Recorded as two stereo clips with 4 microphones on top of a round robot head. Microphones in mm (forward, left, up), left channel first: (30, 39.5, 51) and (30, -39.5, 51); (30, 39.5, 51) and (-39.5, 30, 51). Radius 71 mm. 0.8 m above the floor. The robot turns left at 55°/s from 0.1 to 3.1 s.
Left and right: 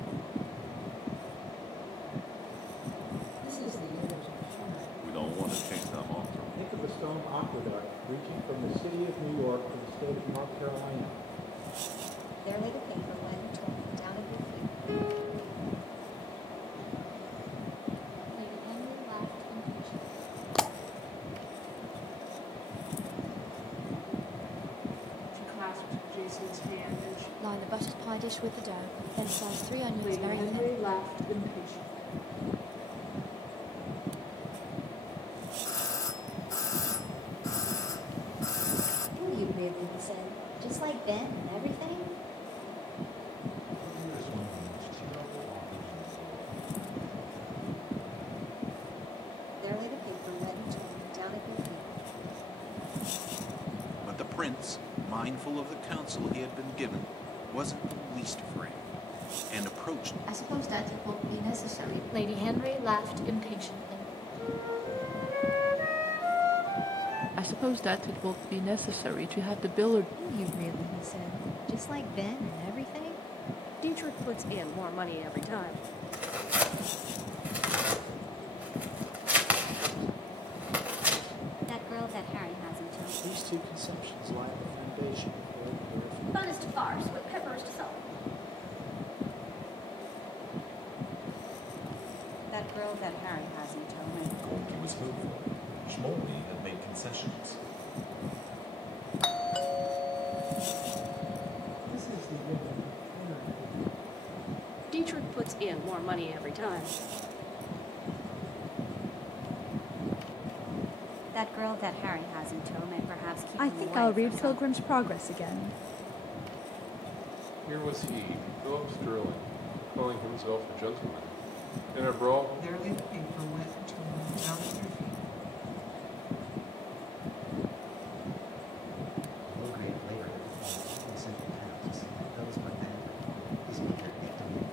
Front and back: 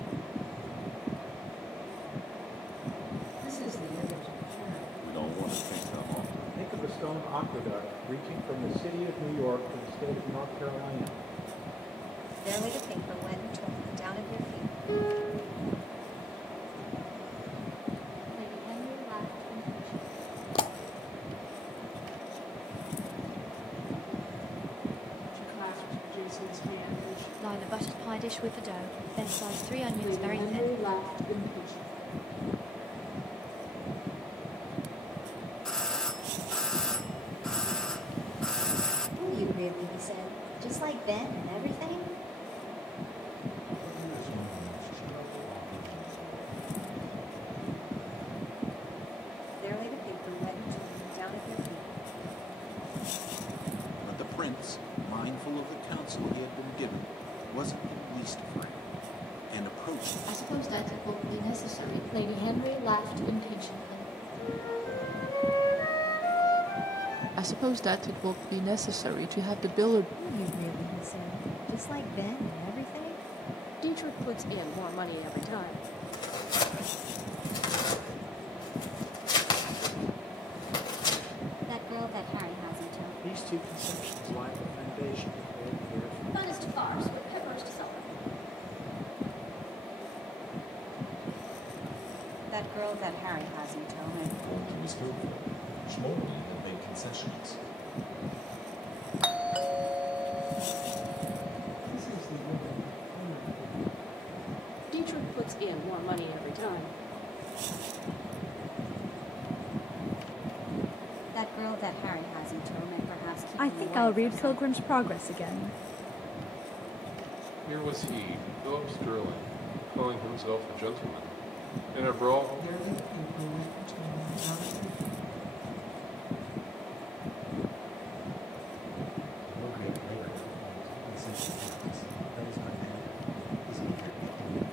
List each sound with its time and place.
3.4 s a man speaking: 115° right, 6.5 m
5.0 s a man speaking: 5° left, 1.4 m
6.6 s a man speaking: 105° right, 2.5 m
12.4 s a woman speaking: 110° left, 2 m
14.9 s a piano: 40° right, 8 m
18.4 s a woman speaking: 100° right, 2.5 m
20.6 s a pop: 5° left, 0.7 m
25.3 s a woman speaking: 35° right, 7 m
27.4 s a woman speaking: 100° right, 0.9 m
30.0 s a woman speaking: 30° left, 2.5 m
35.6 s a doorbell: 85° left, 1.3 m
39.2 s a woman speaking: 125° right, 3.5 m
43.8 s a man speaking: 50° right, 4.5 m
49.6 s a woman speaking: 55° right, 2 m
54.1 s a man speaking: 5° right, 1.5 m
60.3 s a woman speaking: 35° right, 6 m
62.1 s a woman speaking: straight ahead, 3.5 m
64.4 s a flute: 45° right, 8.5 m
67.4 s a woman speaking: 155° right, 0.6 m
70.2 s a woman speaking: 10° left, 0.9 m
73.8 s a woman speaking: 30° left, 0.9 m
76.1 s tearing paper: 20° right, 3 m
81.7 s a woman speaking: 175° right, 1.9 m
83.2 s a man speaking: 70° right, 2.5 m
86.3 s a woman speaking: 20° right, 7.5 m
92.5 s a woman speaking: 145° left, 2.5 m
94.4 s a man speaking: 25° right, 3.5 m
99.2 s a doorbell: 150° left, 0.9 m
101.9 s a man speaking: 40° right, 9.5 m
104.9 s a woman speaking: 5° right, 2 m
111.3 s a woman speaking: 30° right, 1.5 m
113.6 s a woman speaking: 50° left, 0.5 m
117.7 s a man speaking: 140° right, 2 m
122.6 s a woman speaking: straight ahead, 6.5 m
129.5 s a man speaking: 50° right, 4 m